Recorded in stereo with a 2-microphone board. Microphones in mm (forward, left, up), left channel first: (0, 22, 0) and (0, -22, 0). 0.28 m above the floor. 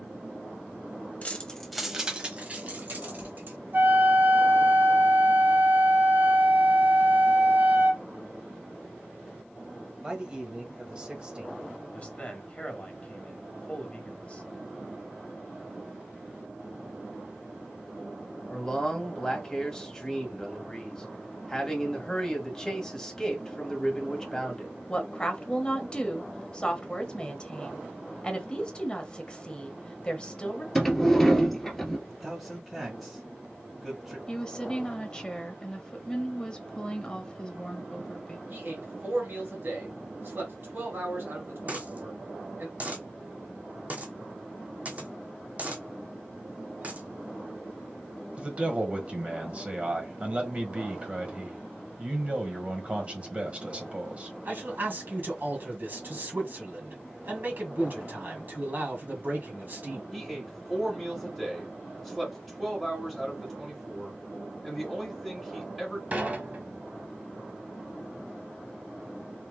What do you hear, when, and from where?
1.2 s keys jangling: 35° left (ahead or behind), 0.7 m; by 3.6 s 50° right (ahead or behind), 1.9 m
3.7 s a flute: 55° right (ahead or behind), 2 m
10.0 s a man speaking: 20° right (ahead or behind), 1.2 m
11.9 s a man speaking: 30° left (ahead or behind), 1.2 m
18.5 s a man speaking: 15° left (ahead or behind), 1.6 m
24.9 s a woman speaking: 20° left (ahead or behind), 1.0 m
30.8 s a sliding door: 5° left (ahead or behind), 1.1 m
32.1 s a man speaking: 10° right (ahead or behind), 1.2 m
34.3 s a woman speaking: 20° left (ahead or behind), 0.9 m
38.5 s a man speaking: 55° right (ahead or behind), 2.5 m
41.7 s a dropped coin: 35° right (ahead or behind), 1.4 m
48.4 s a man speaking: 30° right (ahead or behind), 1.2 m
54.5 s a man speaking: 45° right (ahead or behind), 1.9 m
60.1 s a man speaking: 10° right (ahead or behind), 1.2 m
66.1 s dishes clattering: 35° right (ahead or behind), 1.0 m